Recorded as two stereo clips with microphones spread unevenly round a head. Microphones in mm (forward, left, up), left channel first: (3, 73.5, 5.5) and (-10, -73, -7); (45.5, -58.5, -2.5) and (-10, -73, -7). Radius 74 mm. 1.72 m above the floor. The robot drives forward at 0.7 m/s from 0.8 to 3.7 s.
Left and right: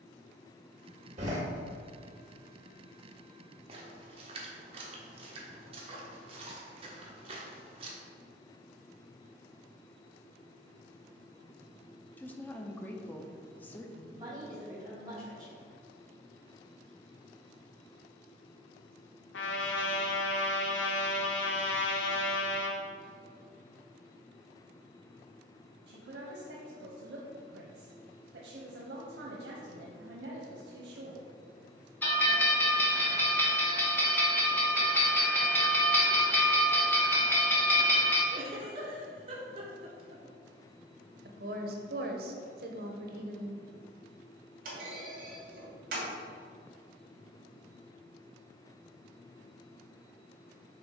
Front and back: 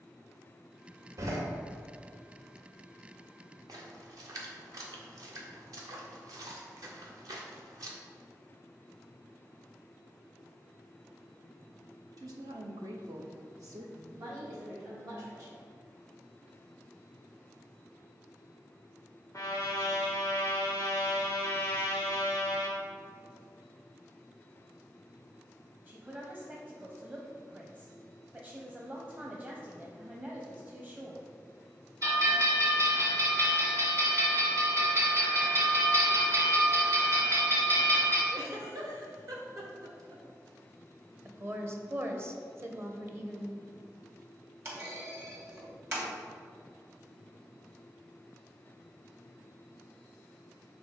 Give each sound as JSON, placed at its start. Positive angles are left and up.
{"t": 1.2, "sound": "a door slam", "azimuth_deg": -140, "distance_m": 1.9}
{"t": 3.7, "sound": "a splash", "azimuth_deg": -150, "distance_m": 1.1}
{"t": 12.2, "sound": "a woman speaking", "azimuth_deg": 160, "distance_m": 0.7}
{"t": 14.2, "sound": "a woman speaking", "azimuth_deg": -165, "distance_m": 2.0}
{"t": 19.3, "sound": "a trumpet", "azimuth_deg": 90, "distance_m": 1.1}
{"t": 25.9, "sound": "a man speaking", "azimuth_deg": -100, "distance_m": 0.9}
{"t": 32.0, "sound": "a bell", "azimuth_deg": 155, "distance_m": 1.4}
{"t": 38.3, "sound": "a giggle", "azimuth_deg": -150, "distance_m": 1.2}
{"t": 41.2, "sound": "a woman speaking", "azimuth_deg": -120, "distance_m": 1.0}
{"t": 44.6, "sound": "a clunk", "azimuth_deg": -125, "distance_m": 2.5}